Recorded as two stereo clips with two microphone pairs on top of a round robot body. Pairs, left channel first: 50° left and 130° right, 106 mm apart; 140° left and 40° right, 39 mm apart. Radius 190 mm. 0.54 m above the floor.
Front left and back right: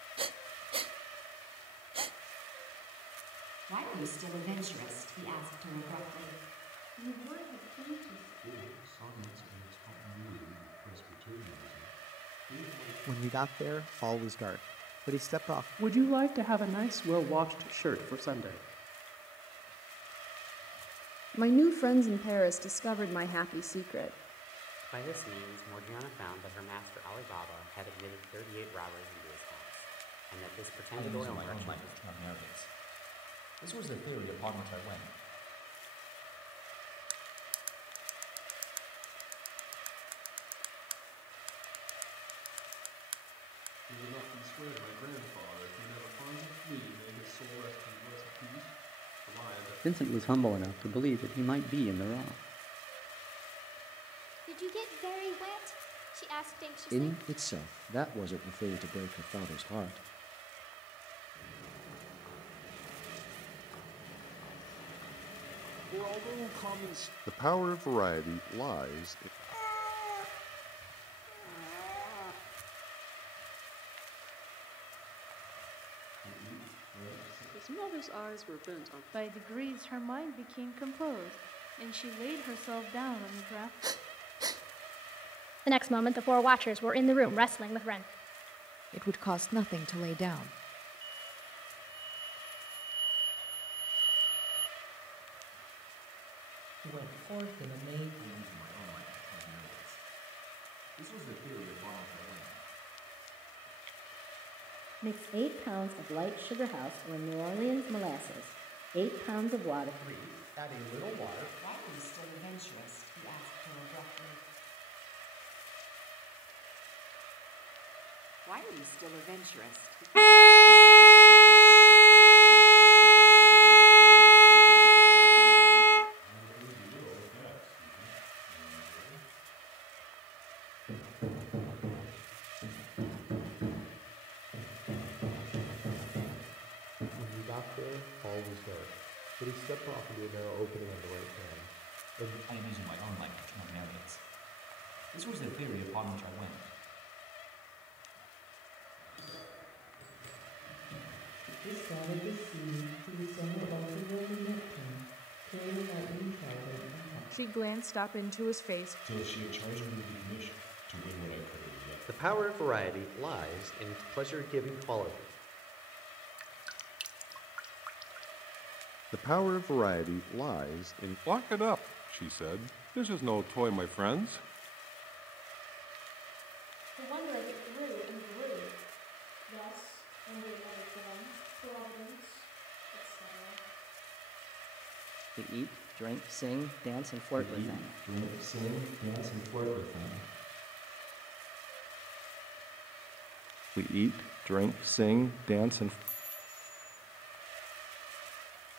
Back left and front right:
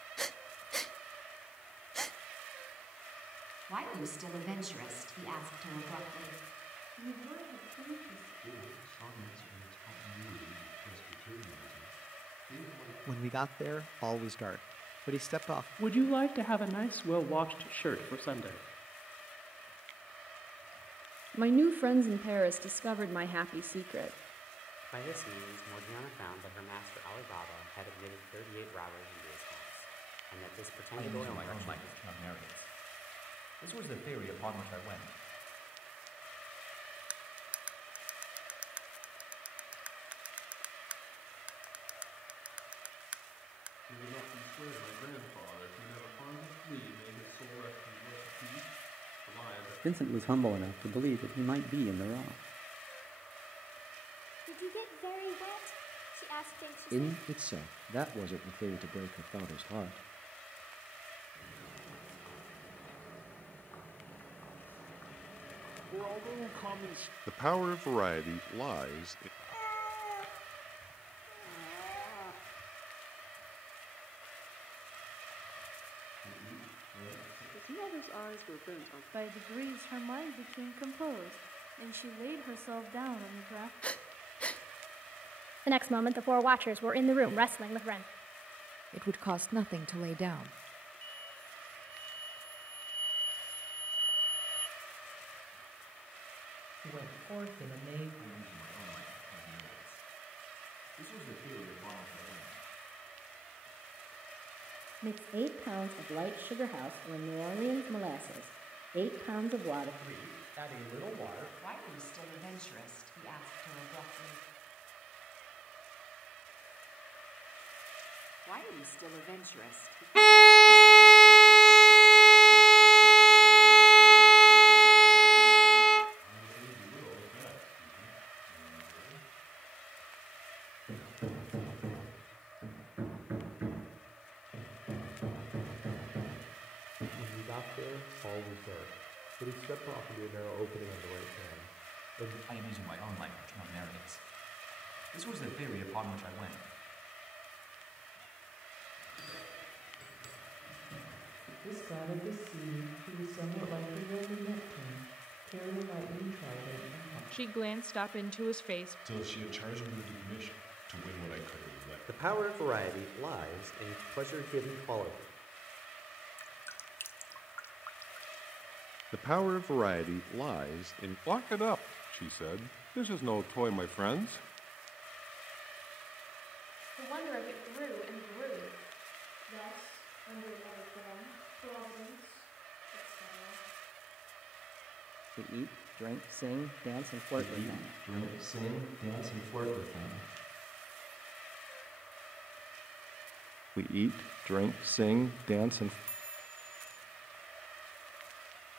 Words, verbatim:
Why are you still adventurous? He asked her abruptly. You were a princess. When we got there, all was dark, but he stepped off. Would you like to have a nice, well-washed shirt for Sunday? My new friends in Paris discovered my happy secret. By this means, Morgiana found that her master Alibaba had admitted thirty-eight robbers into his house, and that this pretended oil merchant was Marius. This was the theory upon which I went. You will not be swear my grandfather if you never find a flea made his soul rest in blessed peace. Vincent was humble enough to believe that he might be in the wrong. Did you get very wet? She asked anxiously. In itself, that wasn't the thing to break her father's heart. For although common... The power of variety lies in... His mother's eyes were bent on... By degrees, her mind became composed, and she laid herself down on the grass. The next moment, the four watchers were in the room wrestling with Ren. It would cost nothing to lay down. He went forth in a maid to use my own life as notes. This was the theory of one of the women. Mix eight pounds of light sugar house or New Orleans molasses, eight pounds of water. Add a little water. Why are you still adventurous? He asked her abruptly. Why are you still adventurous? When we got there, all was dark, but he stepped off into a narrow opening on the right hand. But I am using my own light to tell narratives. This was the theory upon which I went. This side of the sea, she was somewhat like the Roman Neptune, carrying out intel and impact. She glanced up into his face. Till she had chosen me to commit to win what I could have. The power of variety lies in pleasure-giving quality. The power of variety lies in... Lock it up, she said. This is no toy, my friends. The wonder as it grew and grew. Yes, under another form, providence, et cetera. They eat, drink, sing, dance, and flirt with them. Drink, sing, dance, and flirt with them. We eat, drink, sing, dance, and...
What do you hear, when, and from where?
0.2 s breathing: 145° right, 1.1 m
3.7 s a woman speaking: 120° right, 7 m
7.0 s a woman speaking: 30° right, 8 m
8.4 s a man speaking: 155° right, 7 m
13.1 s a man speaking: 160° right, 0.7 m
15.8 s a woman speaking: 175° left, 1.5 m
21.3 s a woman speaking: 10° right, 1.0 m
24.9 s a man speaking: 125° left, 2.5 m
31.0 s a man speaking: 95° left, 3 m
37.1 s cutlery clinking: 100° right, 0.8 m
43.9 s a man speaking: 175° left, 7.5 m
49.8 s a man speaking: 30° right, 1.1 m
54.5 s a woman speaking: 145° left, 2.5 m
56.9 s a man speaking: 45° right, 1.1 m
61.4 s boiling: 105° left, 7 m
65.9 s a man speaking: 90° right, 1.7 m
67.3 s a man speaking: 80° left, 0.7 m
69.4 s a cat meowing: 115° left, 1.0 m
76.2 s a man speaking: 110° left, 6.5 m
77.5 s a woman speaking: 145° left, 1.6 m
79.1 s a woman speaking: 50° right, 1.4 m
83.8 s breathing: 175° right, 1.7 m
85.7 s a woman speaking: 30° right, 0.8 m
88.9 s a woman speaking: 25° right, 0.6 m
91.0 s an explosion: straight behind, 0.9 m
96.8 s a woman speaking: 85° right, 3.5 m
98.2 s a man speaking: 165° left, 7.5 m
105.0 s a woman speaking: 65° right, 1.8 m
110.0 s a man speaking: 70° right, 4.5 m
111.6 s a woman speaking: 75° left, 5.5 m
118.5 s a woman speaking: 160° left, 2.5 m
120.2 s a violin: 95° left, 1.0 m
126.2 s a man speaking: 80° left, 6.5 m
130.9 s hammering: 85° right, 6.5 m
137.2 s a man speaking: 85° right, 2.5 m
142.5 s a man speaking: 120° right, 5 m
149.0 s a bell: 45° left, 7.5 m
151.6 s a woman speaking: 45° left, 4 m
157.3 s a woman speaking: 105° left, 1.2 m
159.1 s a man speaking: 45° left, 5 m
162.1 s a man speaking: 50° right, 2 m
166.4 s dripping: 150° left, 1.4 m
169.1 s a man speaking: 50° left, 0.9 m
171.3 s a man speaking: 160° left, 0.9 m
177.0 s a woman speaking: 155° right, 5 m
179.5 s a woman speaking: 90° left, 9 m
185.4 s a man speaking: 40° right, 0.9 m
187.4 s a man speaking: 115° right, 7 m
193.8 s a man speaking: 70° right, 0.9 m
196.1 s a chime: 75° left, 2.5 m